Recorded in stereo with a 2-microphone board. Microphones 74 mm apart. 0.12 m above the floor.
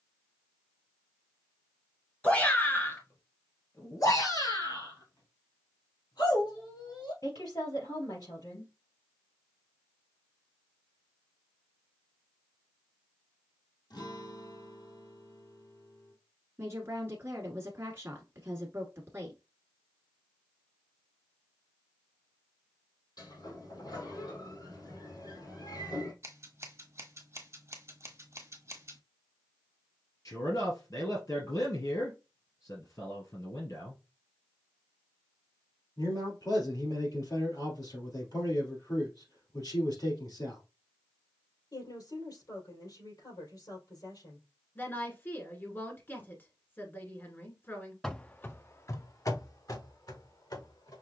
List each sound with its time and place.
2.2 s a shout: 20° left (ahead or behind), 1.6 m; by 7.1 s 70° left (ahead or behind), 3.5 m
7.2 s a woman speaking: 65° left (ahead or behind), 3.5 m
13.9 s a guitar: 70° left (ahead or behind), 2 m
16.6 s a woman speaking: 35° right (ahead or behind), 1.2 m
23.2 s a sliding door: 65° left (ahead or behind), 4 m
26.2 s scissors: 40° right (ahead or behind), 1.1 m
30.2 s a man speaking: 55° left (ahead or behind), 2.5 m
36.0 s a man speaking: 60° left (ahead or behind), 2.5 m
41.7 s a woman speaking: 65° left (ahead or behind), 4 m
44.8 s a woman speaking: 30° left (ahead or behind), 1.6 m
48.0 s running footsteps: 5° left (ahead or behind), 0.5 m; by 51.0 s 60° left (ahead or behind), 2.5 m